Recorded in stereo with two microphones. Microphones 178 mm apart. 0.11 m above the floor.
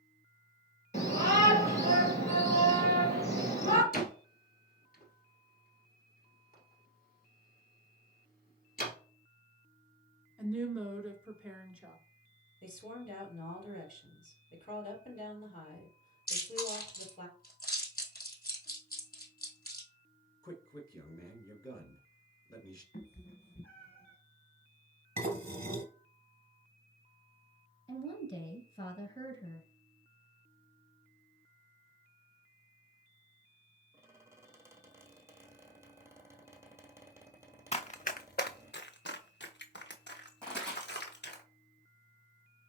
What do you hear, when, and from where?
0.9 s a shout: 40° left (ahead or behind), 2 m
3.9 s a door slam: 50° left (ahead or behind), 1.8 m
10.4 s a woman speaking: 5° right (ahead or behind), 1.2 m
12.6 s a woman speaking: 45° left (ahead or behind), 2.5 m
16.3 s chewing: 55° left (ahead or behind), 2.0 m
20.4 s a man speaking: 20° left (ahead or behind), 1.2 m
22.9 s a cat meowing: 60° left (ahead or behind), 1.1 m
25.2 s dishes clattering: 40° right (ahead or behind), 1.0 m
27.9 s a woman speaking: 30° left (ahead or behind), 1.3 m
33.9 s a squeak: 15° right (ahead or behind), 1.1 m
37.7 s running footsteps: 35° left (ahead or behind), 0.7 m; by 41.4 s 70° left (ahead or behind), 2.0 m
40.4 s a pop: 5° left (ahead or behind), 3.5 m